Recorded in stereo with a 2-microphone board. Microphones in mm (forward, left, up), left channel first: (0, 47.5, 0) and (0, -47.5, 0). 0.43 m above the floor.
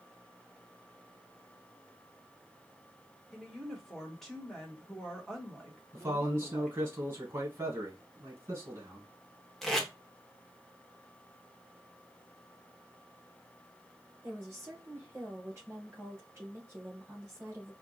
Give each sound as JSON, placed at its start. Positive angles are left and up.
{"t": 3.3, "sound": "a woman speaking", "side_deg": 0, "distance_m": 1.7}
{"t": 5.9, "sound": "a man speaking", "side_deg": -25, "distance_m": 2.5}
{"t": 9.6, "sound": "tape being pulled", "side_deg": 5, "distance_m": 1.0}
{"t": 14.2, "sound": "a woman speaking", "side_deg": -25, "distance_m": 3.0}